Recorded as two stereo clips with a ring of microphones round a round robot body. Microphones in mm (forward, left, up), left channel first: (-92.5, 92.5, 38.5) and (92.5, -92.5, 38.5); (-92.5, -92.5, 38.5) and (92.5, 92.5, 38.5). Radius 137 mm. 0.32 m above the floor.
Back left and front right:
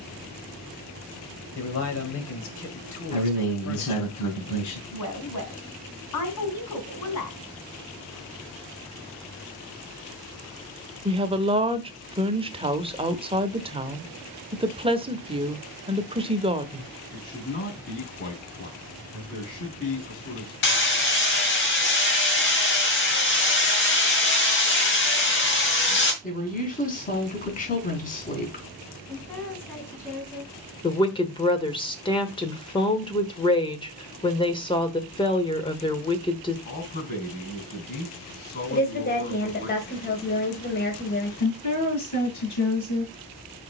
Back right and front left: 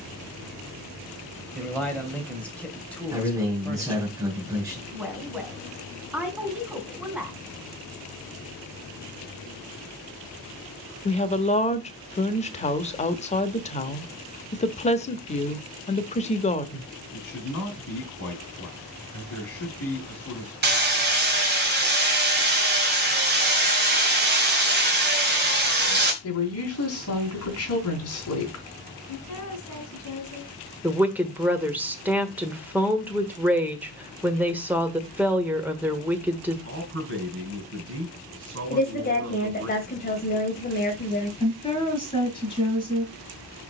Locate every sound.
1.6 s a man speaking: 140° left, 2.5 m
3.1 s a man speaking: 130° left, 3.5 m
4.9 s a woman speaking: 130° left, 3 m
11.1 s a woman speaking: 95° right, 0.9 m
17.1 s a man speaking: 170° right, 4.5 m
20.6 s hammering: 95° left, 1.6 m
26.2 s a woman speaking: 165° right, 3.5 m
29.1 s a woman speaking: 145° right, 3.5 m
30.8 s a woman speaking: 115° left, 1.3 m
36.6 s a man speaking: 85° left, 3.5 m
38.7 s a woman speaking: straight behind, 2 m
41.4 s a woman speaking: 155° left, 5 m